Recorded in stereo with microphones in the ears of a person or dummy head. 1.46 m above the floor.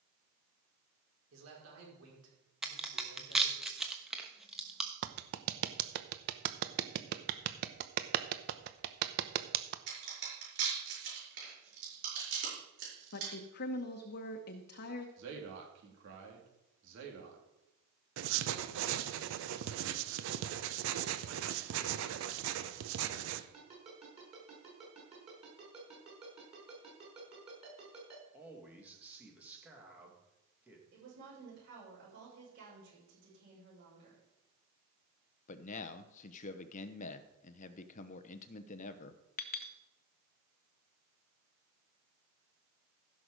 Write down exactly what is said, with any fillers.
His left eye winked, didn't do any other things. But if criminals were entire... Zadok, he cried. Zadok. Always see the scab hid. It was not in the power of all his gallantry to detain her longer. But now, since you have again met and have become more intimate than ever,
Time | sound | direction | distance
1.3 | a man speaking | 85° right | 5 m
2.6 | a crack | 10° right (ahead or behind) | 1.2 m
5.0 | a clap | 60° right (ahead or behind) | 0.7 m
9.9 | a crack | 70° right (ahead or behind) | 6.5 m
13.1 | a woman speaking | 55° left (ahead or behind) | 0.9 m
15.2 | a man speaking | 70° right (ahead or behind) | 3.5 m
18.2 | writing | 80° right | 0.9 m
23.5 | a ringtone | 30° right (ahead or behind) | 5.5 m
28.3 | a man speaking | 10° right (ahead or behind) | 2.5 m
30.9 | a woman speaking | 65° right (ahead or behind) | 7 m
35.5 | a man speaking | 40° left (ahead or behind) | 0.9 m
39.4 | a clink | 45° left (ahead or behind) | 0.7 m